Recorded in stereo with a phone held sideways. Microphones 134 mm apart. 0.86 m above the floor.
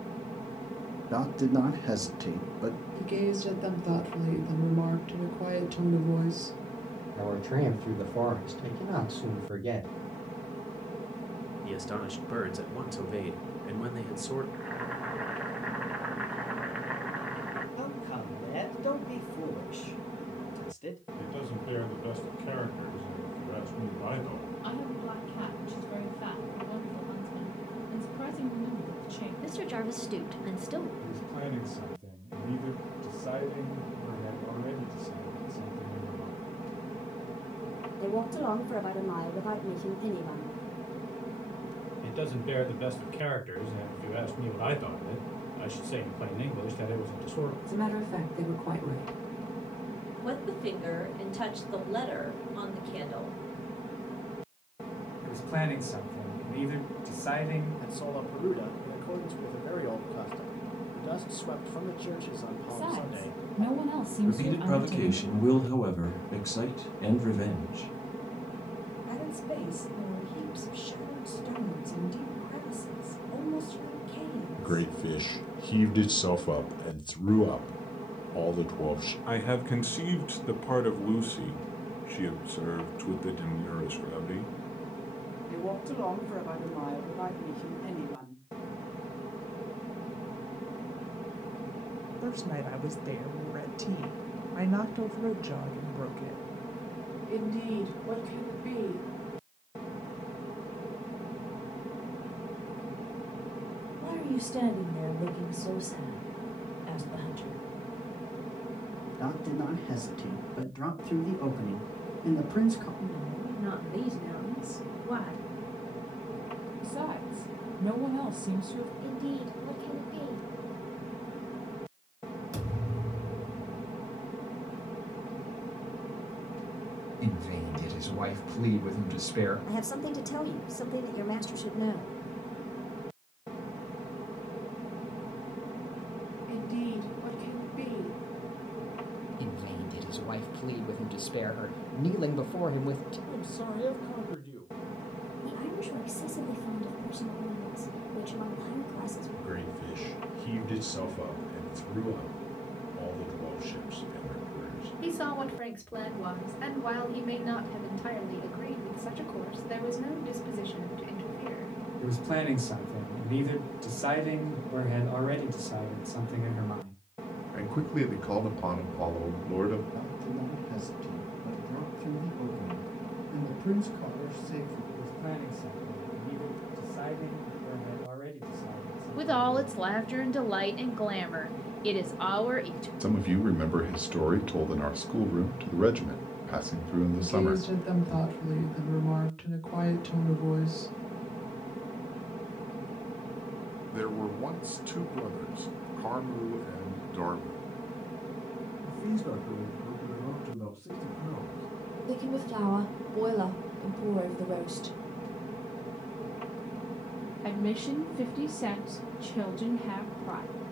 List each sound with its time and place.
1.1 s a man speaking: 25° right (ahead or behind), 0.6 m
3.0 s a woman speaking: 65° right (ahead or behind), 1.1 m
7.2 s a man speaking: 35° right (ahead or behind), 2.5 m
11.6 s a man speaking: centre (ahead or behind), 0.7 m
14.5 s boiling: 5° right (ahead or behind), 0.7 m
17.8 s a man speaking: 60° left (ahead or behind), 1.2 m
21.2 s a man speaking: 40° left (ahead or behind), 1.7 m
24.6 s a woman speaking: 45° left (ahead or behind), 1.9 m
29.4 s a woman speaking: 5° right (ahead or behind), 0.6 m
31.0 s a man speaking: 65° right (ahead or behind), 1.9 m
38.0 s a woman speaking: 30° left (ahead or behind), 0.8 m
42.0 s a man speaking: 65° left (ahead or behind), 1.7 m
47.6 s a woman speaking: 30° right (ahead or behind), 2.5 m
50.2 s a woman speaking: 5° right (ahead or behind), 2 m
55.2 s a man speaking: 15° left (ahead or behind), 1.8 m
57.8 s a man speaking: 35° left (ahead or behind), 0.7 m
62.7 s a woman speaking: 45° right (ahead or behind), 1.1 m
64.3 s a man speaking: 25° left (ahead or behind), 1.1 m
69.1 s a woman speaking: 40° left (ahead or behind), 1.4 m
74.6 s a man speaking: 35° left (ahead or behind), 0.6 m
79.3 s a man speaking: 15° left (ahead or behind), 0.6 m
85.5 s a woman speaking: 10° left (ahead or behind), 1.0 m
92.2 s a woman speaking: 20° right (ahead or behind), 0.6 m
97.3 s a woman speaking: 10° right (ahead or behind), 2 m
104.0 s a woman speaking: 15° right (ahead or behind), 2.5 m
109.2 s a man speaking: 35° left (ahead or behind), 2.0 m
113.0 s a woman speaking: 10° right (ahead or behind), 1.0 m
116.8 s a woman speaking: 35° right (ahead or behind), 0.9 m
119.0 s a woman speaking: 40° right (ahead or behind), 0.9 m
122.5 s a thud: 25° right (ahead or behind), 1.8 m
127.2 s a man speaking: 25° right (ahead or behind), 1.3 m
129.7 s a woman speaking: 30° left (ahead or behind), 0.5 m
136.5 s a woman speaking: 65° left (ahead or behind), 1.6 m
139.4 s a man speaking: 40° left (ahead or behind), 0.6 m
143.3 s a man speaking: 35° left (ahead or behind), 0.8 m
145.4 s a woman speaking: 55° left (ahead or behind), 1.4 m
149.4 s a man speaking: 20° left (ahead or behind), 1.7 m
155.0 s a woman speaking: 10° left (ahead or behind), 1.5 m
162.0 s a man speaking: 45° right (ahead or behind), 2 m
167.5 s a man speaking: 5° left (ahead or behind), 0.9 m
169.9 s a man speaking: 75° right (ahead or behind), 1.3 m
174.9 s a man speaking: 35° right (ahead or behind), 1.7 m
179.2 s a woman speaking: 5° left (ahead or behind), 0.5 m
183.0 s a man speaking: 10° right (ahead or behind), 0.7 m
187.2 s a woman speaking: 5° left (ahead or behind), 2 m
193.9 s a man speaking: 10° right (ahead or behind), 0.6 m
198.8 s a man speaking: 20° right (ahead or behind), 1.4 m
202.1 s a woman speaking: 30° right (ahead or behind), 0.7 m
207.4 s a woman speaking: 5° left (ahead or behind), 0.7 m